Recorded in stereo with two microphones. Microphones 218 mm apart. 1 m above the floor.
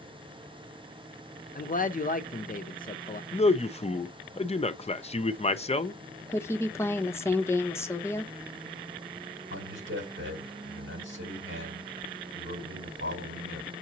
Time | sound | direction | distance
1.6 | a man speaking | 40° left (ahead or behind) | 0.5 m
3.3 | a man speaking | 30° left (ahead or behind) | 0.5 m
6.3 | a woman speaking | 10° left (ahead or behind) | 0.7 m
9.5 | a man speaking | 75° right (ahead or behind) | 5.5 m